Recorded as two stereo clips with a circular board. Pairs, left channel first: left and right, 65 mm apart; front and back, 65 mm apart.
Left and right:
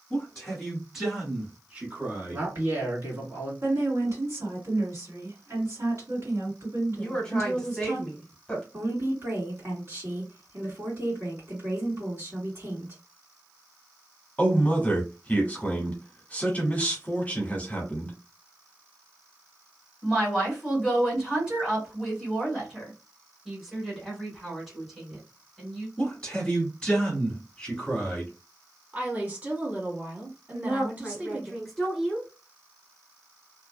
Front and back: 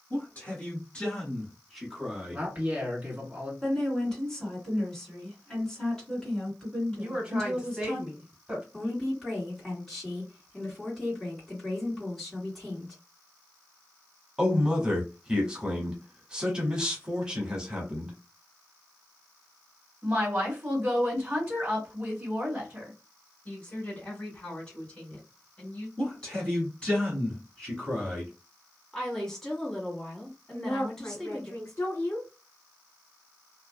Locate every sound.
0.1 s a man speaking: 25° left, 1.2 m; by 2.4 s 115° right, 1.2 m
2.3 s a man speaking: 125° right, 2.0 m
3.6 s a woman speaking: 75° right, 1.9 m
7.0 s a woman speaking: 145° left, 1.3 m
8.7 s a woman speaking: 85° right, 1.8 m
14.4 s a man speaking: 120° left, 1.1 m
20.0 s a woman speaking: 145° right, 1.6 m
23.4 s a woman speaking: 15° right, 1.6 m
26.0 s a man speaking: 40° left, 1.7 m
28.9 s a woman speaking: 70° right, 1.2 m
30.5 s a woman speaking: 10° left, 1.2 m